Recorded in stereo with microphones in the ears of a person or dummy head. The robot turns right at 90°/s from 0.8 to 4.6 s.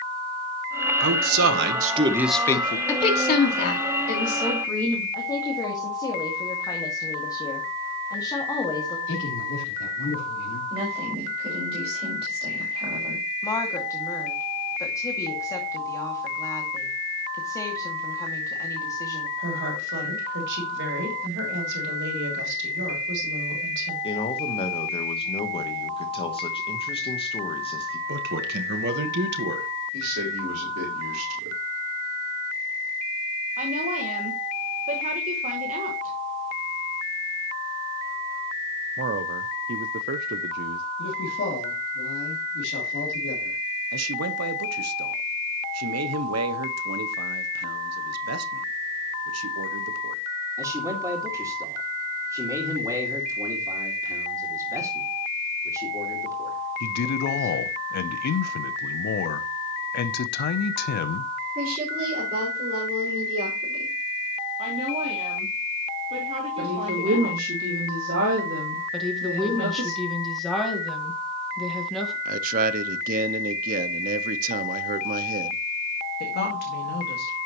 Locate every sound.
1.0 s a man speaking: 115° right, 1.1 m; by 2.8 s 45° left, 1.1 m
2.9 s a woman speaking: 20° left, 3.5 m; by 5.0 s 175° left, 3.5 m
5.2 s a woman speaking: 15° left (ahead or behind), 2.0 m
9.1 s a man speaking: 75° left (ahead or behind), 3.5 m
10.7 s a woman speaking: 30° right (ahead or behind), 5 m
13.4 s a woman speaking: 15° left (ahead or behind), 2.5 m
19.4 s a woman speaking: 60° right (ahead or behind), 3 m
24.0 s a man speaking: 20° left (ahead or behind), 1.3 m
28.1 s a man speaking: 55° right (ahead or behind), 1.5 m
29.9 s a man speaking: 85° right, 4 m
33.6 s a woman speaking: 45° right (ahead or behind), 1.7 m
39.0 s a man speaking: 55° right (ahead or behind), 0.5 m
41.0 s a man speaking: 70° left (ahead or behind), 3 m
43.9 s a man speaking: 80° right, 0.9 m
50.6 s a man speaking: 15° right (ahead or behind), 2.5 m
56.8 s a man speaking: 50° left (ahead or behind), 0.8 m
61.5 s a woman speaking: 45° right (ahead or behind), 5.5 m
64.6 s a woman speaking: 40° right (ahead or behind), 4 m
66.6 s a woman speaking: 65° right (ahead or behind), 3 m
68.9 s a woman speaking: 5° left (ahead or behind), 1.5 m
72.2 s a man speaking: 45° right (ahead or behind), 0.6 m
76.2 s a woman speaking: 50° left (ahead or behind), 2 m